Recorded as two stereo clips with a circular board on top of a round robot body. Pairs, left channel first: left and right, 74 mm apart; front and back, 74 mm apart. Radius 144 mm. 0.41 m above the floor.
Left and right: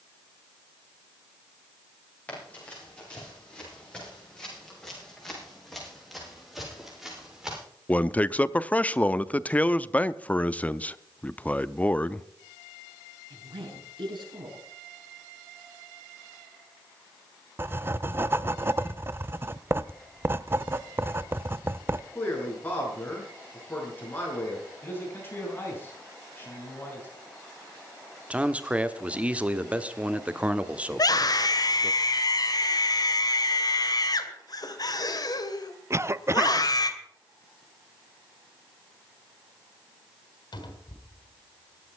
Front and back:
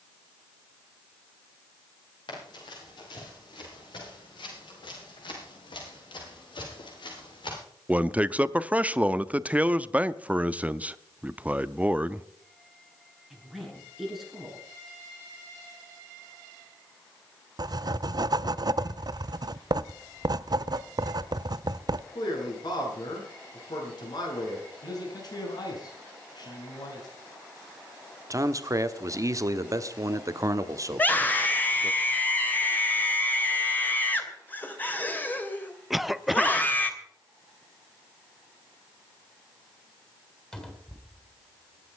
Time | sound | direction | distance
2.3 | running footsteps | 20° left | 9 m
7.9 | a man speaking | 135° left | 0.8 m
13.3 | a woman speaking | 95° right | 8.5 m
17.6 | writing | 150° right | 0.6 m
22.1 | a man speaking | 25° left | 7 m
24.8 | a man speaking | 30° left | 4.5 m
28.3 | a man speaking | 160° right | 1.5 m
30.9 | a scream | 65° left | 2.5 m
35.9 | a cough | 95° right | 0.8 m
40.5 | a cupboard door | 80° left | 3.5 m